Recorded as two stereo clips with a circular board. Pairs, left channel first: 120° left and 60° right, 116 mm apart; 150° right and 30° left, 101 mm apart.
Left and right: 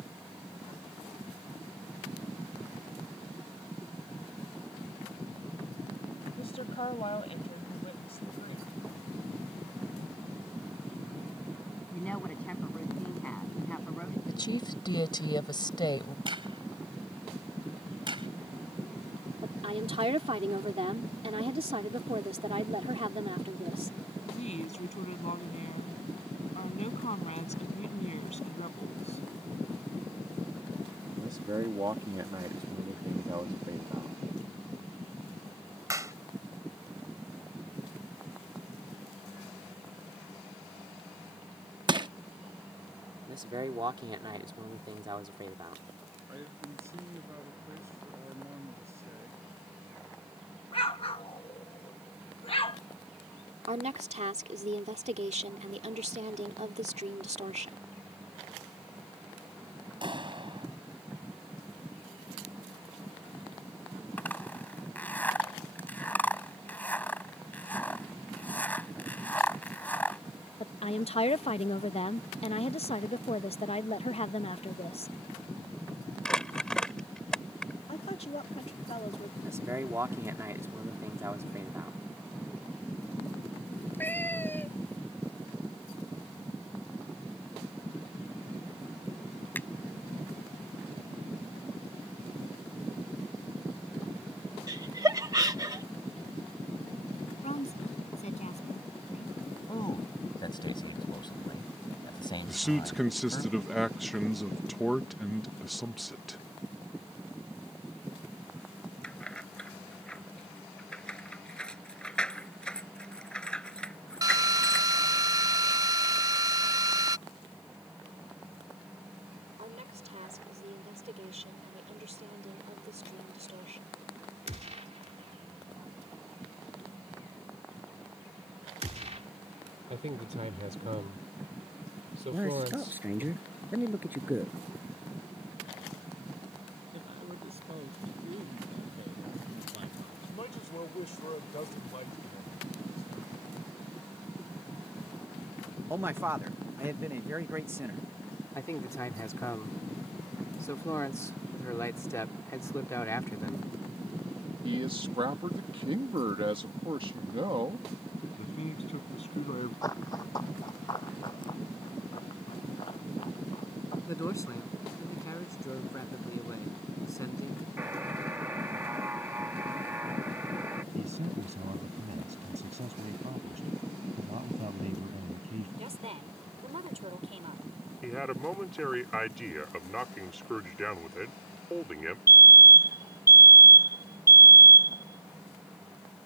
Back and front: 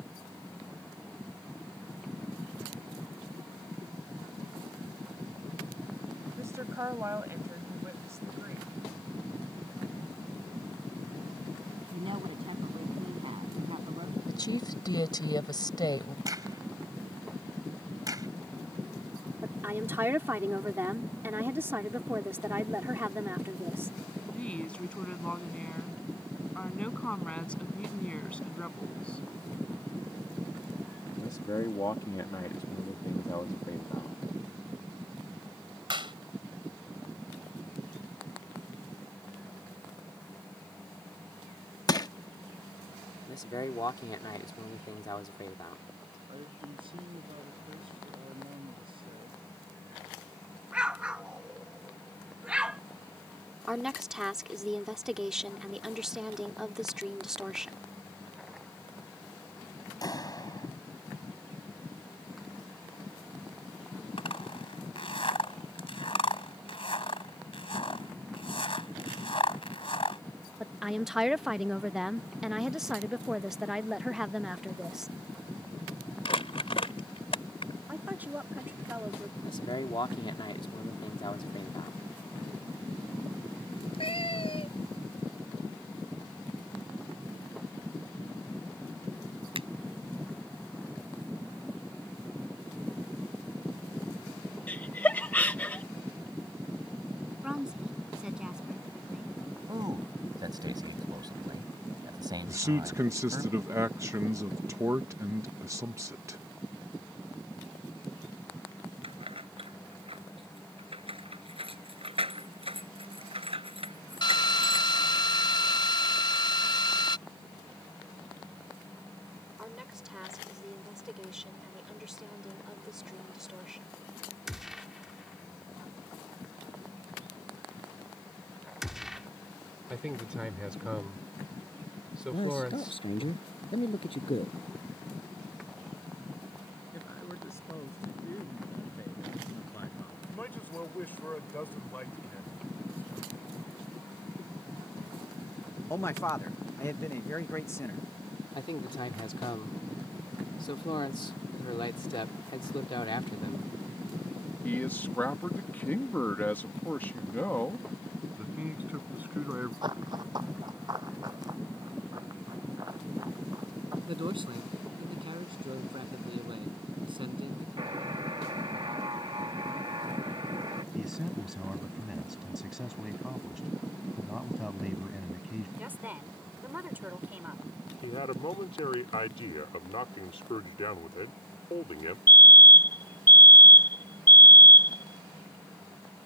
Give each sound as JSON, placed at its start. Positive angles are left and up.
{"t": 6.4, "sound": "a woman speaking", "azimuth_deg": 90}
{"t": 11.9, "sound": "a woman speaking", "azimuth_deg": 40}
{"t": 14.3, "sound": "a woman speaking", "azimuth_deg": 170}
{"t": 16.2, "sound": "a crack", "azimuth_deg": -20}
{"t": 19.4, "sound": "a woman speaking", "azimuth_deg": -35}
{"t": 24.3, "sound": "a woman speaking", "azimuth_deg": 130}
{"t": 31.2, "sound": "a man speaking", "azimuth_deg": -110}
{"t": 35.9, "sound": "a clap", "azimuth_deg": 0}
{"t": 41.9, "sound": "crushing", "azimuth_deg": -105}
{"t": 43.3, "sound": "a man speaking", "azimuth_deg": -105}
{"t": 46.3, "sound": "a man speaking", "azimuth_deg": 5}
{"t": 50.7, "sound": "an explosion", "azimuth_deg": 105}
{"t": 53.7, "sound": "a woman speaking", "azimuth_deg": -55}
{"t": 60.0, "sound": "a clap", "azimuth_deg": -105}
{"t": 64.2, "sound": "a zipper", "azimuth_deg": -165}
{"t": 70.6, "sound": "a woman speaking", "azimuth_deg": 115}
{"t": 76.2, "sound": "crumpling", "azimuth_deg": -160}
{"t": 77.9, "sound": "a woman speaking", "azimuth_deg": 100}
{"t": 79.4, "sound": "a man speaking", "azimuth_deg": -125}
{"t": 83.7, "sound": "a cat meowing", "azimuth_deg": -170}
{"t": 89.5, "sound": "a finger snap", "azimuth_deg": 45}
{"t": 94.7, "sound": "laughter", "azimuth_deg": -90}
{"t": 97.4, "sound": "a woman speaking", "azimuth_deg": 110}
{"t": 99.7, "sound": "a man speaking", "azimuth_deg": 70}
{"t": 102.5, "sound": "a man speaking", "azimuth_deg": 30}
{"t": 109.0, "sound": "keys jangling", "azimuth_deg": 35}
{"t": 114.2, "sound": "a drill", "azimuth_deg": -115}
{"t": 119.6, "sound": "a woman speaking", "azimuth_deg": -55}
{"t": 124.5, "sound": "a gunshot", "azimuth_deg": -55}
{"t": 129.9, "sound": "a man speaking", "azimuth_deg": -50}
{"t": 132.3, "sound": "a man speaking", "azimuth_deg": -135}
{"t": 136.9, "sound": "a man speaking", "azimuth_deg": -90}
{"t": 140.3, "sound": "a man speaking", "azimuth_deg": 140}
{"t": 145.9, "sound": "a man speaking", "azimuth_deg": -115}
{"t": 148.6, "sound": "a man speaking", "azimuth_deg": -175}
{"t": 154.6, "sound": "a man speaking", "azimuth_deg": -85}
{"t": 158.3, "sound": "a man speaking", "azimuth_deg": 100}
{"t": 159.8, "sound": "running footsteps", "azimuth_deg": 65}
{"t": 164.1, "sound": "a man speaking", "azimuth_deg": 55}
{"t": 167.8, "sound": "a buzzer", "azimuth_deg": 10}
{"t": 170.9, "sound": "a man speaking", "azimuth_deg": -55}
{"t": 175.8, "sound": "a woman speaking", "azimuth_deg": -40}
{"t": 178.0, "sound": "a man speaking", "azimuth_deg": -150}
{"t": 182.3, "sound": "a fire alarm", "azimuth_deg": 155}